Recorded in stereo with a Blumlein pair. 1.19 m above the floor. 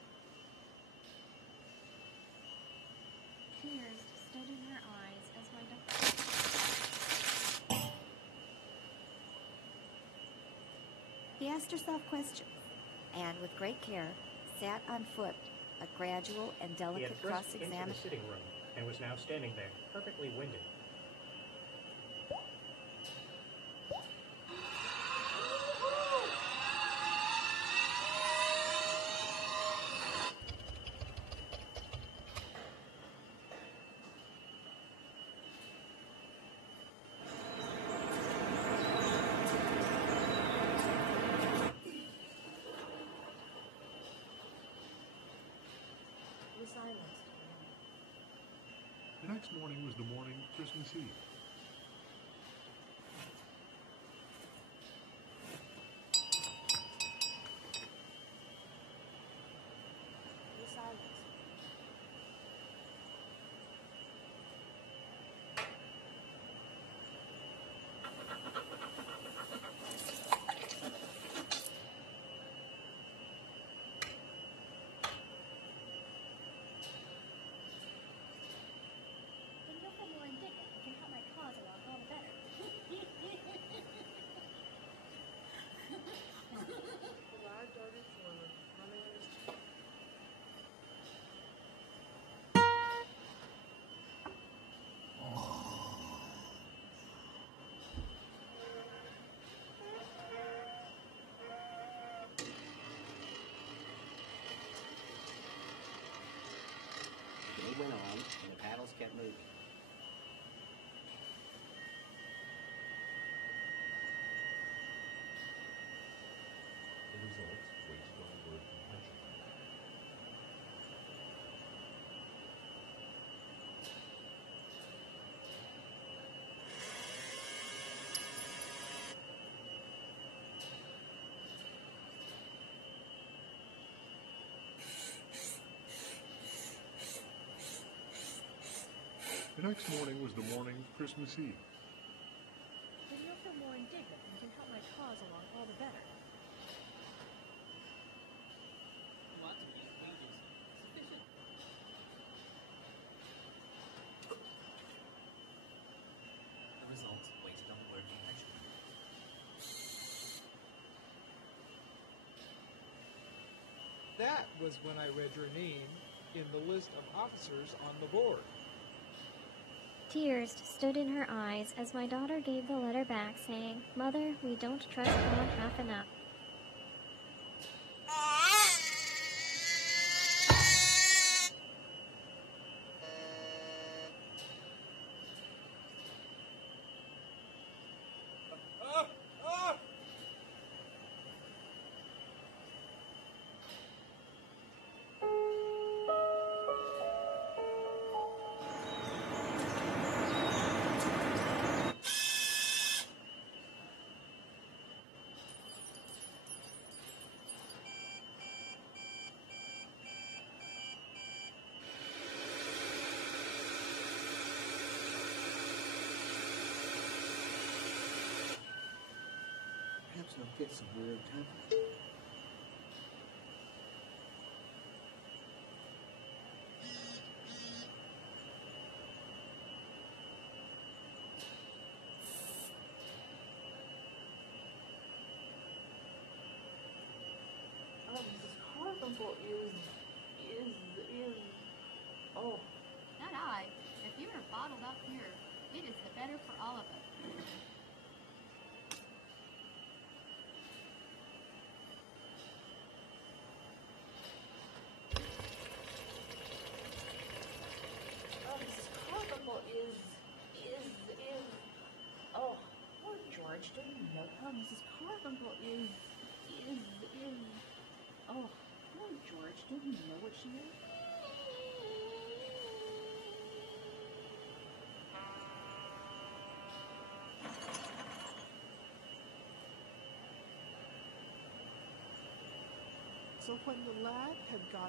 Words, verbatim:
Tears stood in her eyes as my doctor... She asked herself questions, and with great care, sat on foot, a gradual and delicate cross-examination. He had frisked into the sitting room, and was now standing there, perfectly winded. The next morning was the morning of Christmas Eve. Be silent. They went on, and the paddles kept moving. The results waited on the word from Hunter. The next morning was the morning of Christmas Eve. Then you'll feel more indignant and can help my cause along all the better. What are these wages? Sufficient. The results waited on the word from measurement. That was when I read your name in the list of officers on the board. Tears stood in her eyes as my daughter gave the letter back, saying, "Mother, we don't trust God half enough." Perhaps I'll get some weird company. Oh, Missus Carbuncle is, is, is, oh. Not I. If you are bottled up here, it is the better for all of us. Don't you know how Missus Carbuncle is, is, is, oh, poor George, don't you know what she is? So when the lad had got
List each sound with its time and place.
3.6 s a woman speaking: 15° right, 2 m
5.9 s crumpling: 40° right, 1.2 m
7.7 s a clunk: 40° right, 1.5 m
11.4 s a woman speaking: 25° left, 0.7 m
16.9 s a man speaking: 20° right, 1.7 m
22.3 s dripping: 35° left, 0.7 m
24.5 s a splash: 25° right, 3.5 m
30.4 s typing on a keyboard: 40° right, 7.5 m
32.5 s footsteps: 35° right, 4 m
37.2 s dripping: 55° right, 1.5 m
41.8 s a toilet flushing: 55° right, 3 m
46.5 s a woman speaking: 60° right, 4.5 m
49.2 s a man speaking: 10° right, 1.9 m
53.0 s footsteps: 45° right, 4.5 m
56.1 s a bell: 15° right, 0.7 m
60.5 s a woman speaking: 65° right, 3 m
65.6 s a clap: 20° right, 2 m
68.0 s breathing: 35° right, 1.3 m
74.0 s a clap: 65° right, 8.5 m
79.7 s a woman speaking: 55° right, 4.5 m
82.6 s laughter: 65° right, 8.5 m
87.3 s a woman speaking: 30° right, 3.5 m
89.5 s tapping: 25° right, 7 m
92.5 s a guitar: 30° right, 0.7 m
94.2 s snoring: 25° right, 7 m
98.2 s a squeak: 50° right, 4 m
102.4 s a dropped coin: 35° right, 4 m
107.5 s a man speaking: 60° right, 1.5 m
111.8 s a flute: 25° right, 0.6 m
117.1 s a man speaking: 30° right, 3 m
126.6 s a blender: 15° right, 1.6 m
128.1 s a clink: 65° right, 8 m
134.8 s writing: 25° right, 5 m
139.6 s a man speaking: 40° right, 1.1 m
143.1 s a woman speaking: 55° right, 0.6 m
149.3 s a man speaking: 65° right, 1.0 m
154.2 s a splash: 55° right, 5.5 m
156.8 s a man speaking: 70° right, 3.5 m
159.6 s a drill: 65° right, 8.5 m
164.2 s a woman speaking: 60° left, 0.7 m
170.1 s a woman speaking: 5° right, 0.6 m
175.0 s a door slam: 65° right, 4.5 m
178.1 s a baby crying: 5° left, 0.9 m
180.5 s a thud: 55° right, 3 m
183.0 s a buzzer: 25° right, 3 m
188.5 s a scream: 65° right, 3.5 m
195.2 s a piano: 65° right, 5.5 m
198.6 s dripping: 10° right, 0.8 m
202.0 s a drill: 30° right, 2.5 m
205.5 s keys jangling: 40° right, 1.6 m
207.8 s an alarm clock: 65° right, 4 m
211.8 s a hair dryer: 65° right, 8.5 m
218.7 s a flute: 45° right, 2 m
220.1 s a man speaking: 50° right, 1.9 m
221.7 s a cowbell: 60° left, 0.7 m
226.8 s a phone buzzing: 60° right, 5.5 m
232.2 s a hiss: 65° right, 2.5 m
238.1 s a woman speaking: 35° right, 2.5 m
243.2 s a woman speaking: 15° right, 2.5 m
247.1 s a drawer: 40° right, 1.4 m
248.9 s breaking glass: 35° right, 4.5 m
255.1 s boiling: 30° right, 2.5 m
258.4 s a woman speaking: 65° right, 8.5 m
264.4 s a woman speaking: 40° right, 1.8 m
270.8 s singing: 70° right, 5.5 m
275.1 s a trumpet: 65° right, 5.5 m
277.4 s a rattle: 15° left, 0.7 m
283.4 s a woman speaking: 55° right, 0.6 m